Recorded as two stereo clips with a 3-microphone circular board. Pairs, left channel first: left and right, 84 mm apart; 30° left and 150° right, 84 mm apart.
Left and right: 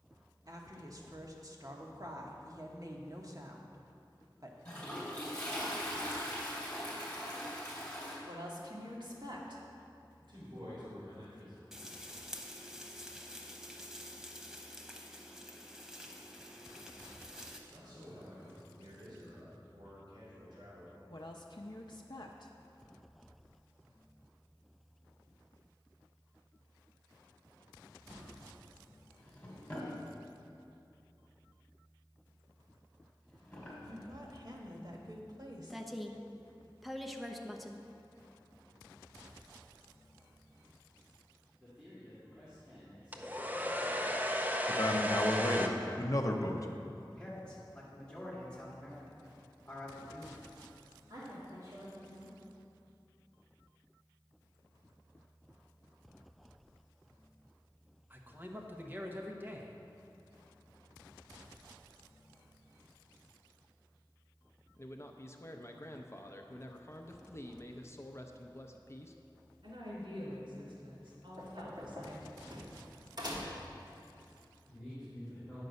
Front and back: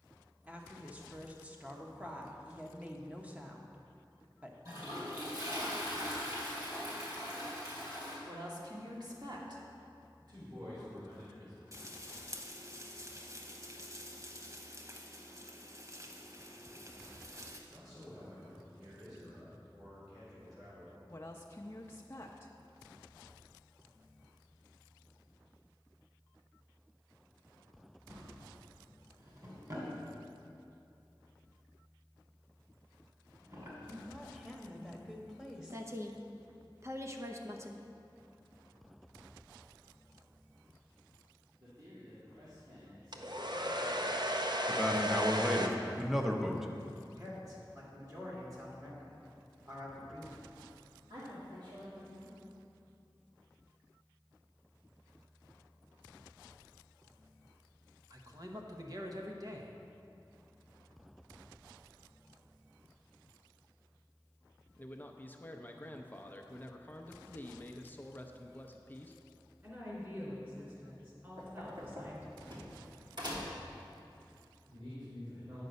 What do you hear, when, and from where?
0.5 s a woman speaking: 85° right, 1.0 m
4.7 s a toilet flushing: 160° left, 3 m
8.3 s a woman speaking: 115° right, 1.6 m
10.2 s a man speaking: 115° right, 3.5 m
11.7 s frying: 175° right, 0.9 m
17.7 s a man speaking: 115° right, 3.5 m
21.1 s a woman speaking: 85° left, 0.6 m
28.1 s a drawer: 165° left, 2.5 m
33.8 s a woman speaking: 70° right, 1.2 m
35.7 s a woman speaking: straight behind, 0.7 m
41.6 s a man speaking: 170° right, 2 m
43.1 s a hair dryer: 155° right, 0.6 m
44.7 s a man speaking: 125° left, 0.7 m
47.0 s a man speaking: 170° left, 2.5 m
51.1 s a woman speaking: 130° right, 2 m
58.1 s a man speaking: 145° right, 0.9 m
64.8 s a man speaking: 75° left, 0.5 m
69.6 s a woman speaking: 90° right, 3 m
71.4 s knocking: 120° right, 1.5 m
74.7 s a man speaking: 170° right, 3.5 m